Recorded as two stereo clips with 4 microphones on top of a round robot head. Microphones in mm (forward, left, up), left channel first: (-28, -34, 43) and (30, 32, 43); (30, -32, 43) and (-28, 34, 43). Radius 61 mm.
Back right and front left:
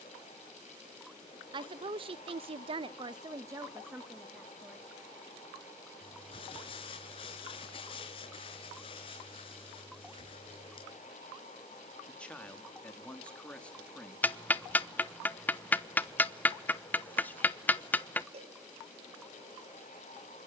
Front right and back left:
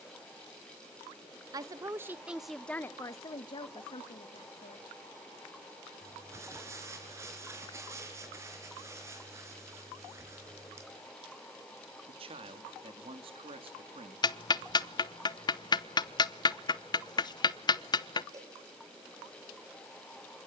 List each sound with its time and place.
1.5 s a woman speaking: 85° left, 1.5 m; by 4.9 s 30° right, 2.5 m
6.0 s crumpling: 165° right, 5 m
12.1 s a man speaking: 150° left, 2.5 m
14.2 s ticking: 65° right, 1.1 m
18.3 s a cowbell: 70° left, 5 m